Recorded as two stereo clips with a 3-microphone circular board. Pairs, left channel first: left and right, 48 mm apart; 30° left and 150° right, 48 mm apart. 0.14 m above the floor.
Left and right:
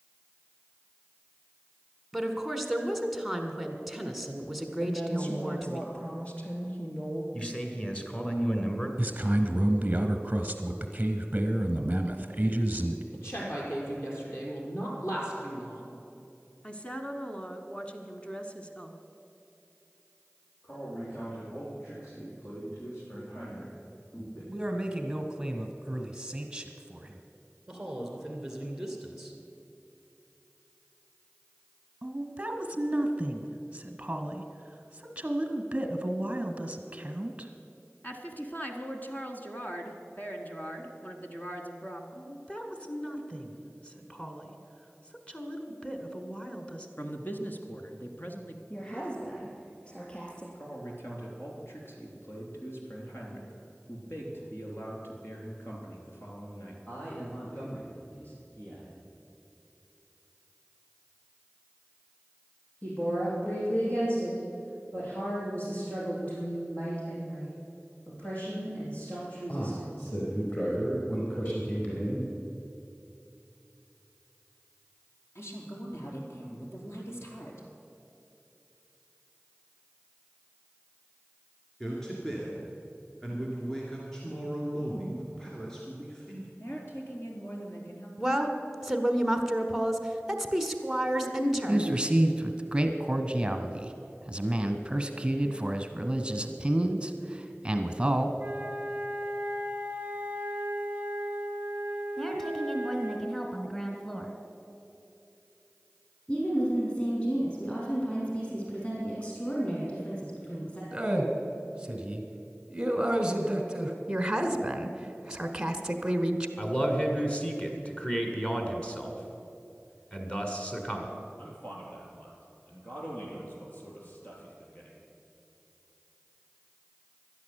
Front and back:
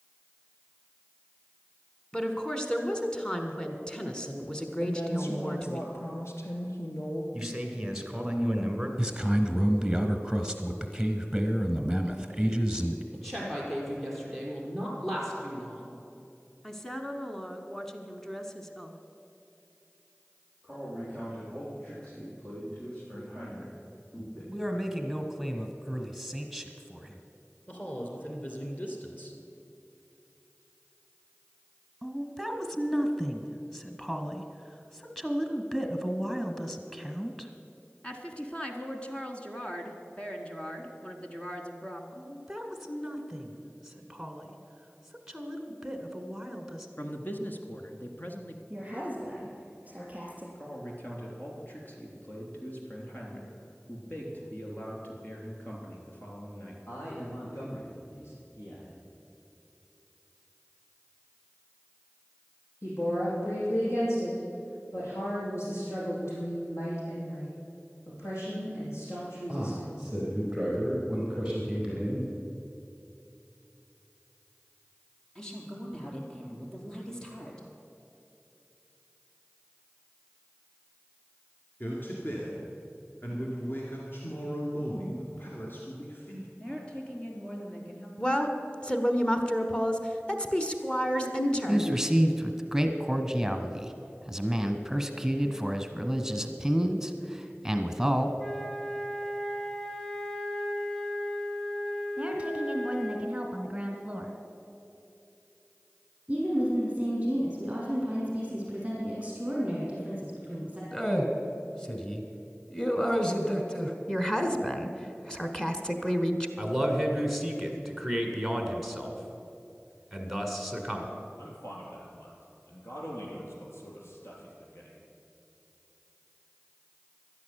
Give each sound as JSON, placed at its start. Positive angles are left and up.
{"t": 2.1, "sound": "a woman speaking", "azimuth_deg": -10, "distance_m": 1.3}
{"t": 4.8, "sound": "a woman speaking", "azimuth_deg": 25, "distance_m": 3.0}
{"t": 7.3, "sound": "a man speaking", "azimuth_deg": 140, "distance_m": 1.9}
{"t": 9.0, "sound": "a man speaking", "azimuth_deg": -60, "distance_m": 1.2}
{"t": 13.1, "sound": "a woman speaking", "azimuth_deg": 120, "distance_m": 4.5}
{"t": 16.6, "sound": "a woman speaking", "azimuth_deg": 100, "distance_m": 1.1}
{"t": 20.6, "sound": "a man speaking", "azimuth_deg": 95, "distance_m": 6.5}
{"t": 24.5, "sound": "a man speaking", "azimuth_deg": -60, "distance_m": 1.5}
{"t": 27.7, "sound": "a man speaking", "azimuth_deg": -10, "distance_m": 2.5}
{"t": 32.0, "sound": "a woman speaking", "azimuth_deg": -50, "distance_m": 1.4}
{"t": 38.0, "sound": "a woman speaking", "azimuth_deg": 80, "distance_m": 1.5}
{"t": 42.1, "sound": "a woman speaking", "azimuth_deg": 135, "distance_m": 1.6}
{"t": 47.0, "sound": "a man speaking", "azimuth_deg": 60, "distance_m": 1.5}
{"t": 48.7, "sound": "a woman speaking", "azimuth_deg": 150, "distance_m": 6.0}
{"t": 50.5, "sound": "a man speaking", "azimuth_deg": 75, "distance_m": 3.5}
{"t": 56.9, "sound": "a man speaking", "azimuth_deg": 40, "distance_m": 7.0}
{"t": 62.8, "sound": "a woman speaking", "azimuth_deg": 35, "distance_m": 7.0}
{"t": 69.5, "sound": "a man speaking", "azimuth_deg": 135, "distance_m": 5.0}
{"t": 75.3, "sound": "a woman speaking", "azimuth_deg": 105, "distance_m": 3.0}
{"t": 81.8, "sound": "a man speaking", "azimuth_deg": 10, "distance_m": 2.5}
{"t": 86.6, "sound": "a woman speaking", "azimuth_deg": 100, "distance_m": 3.0}
{"t": 88.2, "sound": "a woman speaking", "azimuth_deg": -15, "distance_m": 1.3}
{"t": 91.7, "sound": "a man speaking", "azimuth_deg": -90, "distance_m": 1.1}
{"t": 98.4, "sound": "a flute", "azimuth_deg": -40, "distance_m": 1.6}
{"t": 102.2, "sound": "a woman speaking", "azimuth_deg": 165, "distance_m": 1.4}
{"t": 106.3, "sound": "a woman speaking", "azimuth_deg": 145, "distance_m": 5.0}
{"t": 110.9, "sound": "a man speaking", "azimuth_deg": -35, "distance_m": 1.8}
{"t": 114.1, "sound": "a woman speaking", "azimuth_deg": -35, "distance_m": 1.2}
{"t": 116.6, "sound": "a man speaking", "azimuth_deg": 125, "distance_m": 1.8}
{"t": 121.4, "sound": "a man speaking", "azimuth_deg": 40, "distance_m": 4.0}